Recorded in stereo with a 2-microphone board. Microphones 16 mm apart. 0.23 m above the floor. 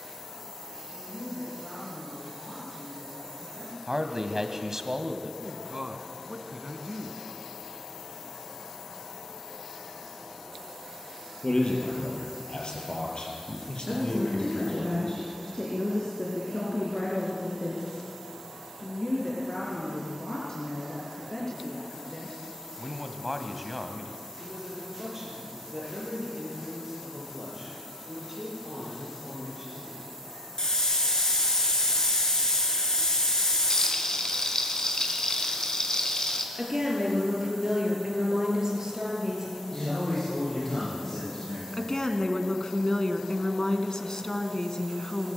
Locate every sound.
0.9 s a woman speaking: 55° left (ahead or behind), 10 m; by 3.8 s 50° left (ahead or behind), 11 m
3.9 s a man speaking: 30° right (ahead or behind), 1.5 m
5.4 s a man speaking: 30° right (ahead or behind), 2.0 m
11.4 s a man speaking: 75° left (ahead or behind), 5 m
13.9 s a woman speaking: 50° left (ahead or behind), 3.5 m
18.8 s a woman speaking: 40° left (ahead or behind), 4.5 m
22.8 s a man speaking: 5° right (ahead or behind), 1.5 m
24.4 s a man speaking: 15° right (ahead or behind), 7 m
30.6 s a hiss: 50° left (ahead or behind), 4 m
33.7 s frying: 50° left (ahead or behind), 2.5 m
36.5 s a woman speaking: 30° right (ahead or behind), 5 m
39.7 s a man speaking: 30° left (ahead or behind), 7 m
41.7 s a woman speaking: 45° left (ahead or behind), 1.8 m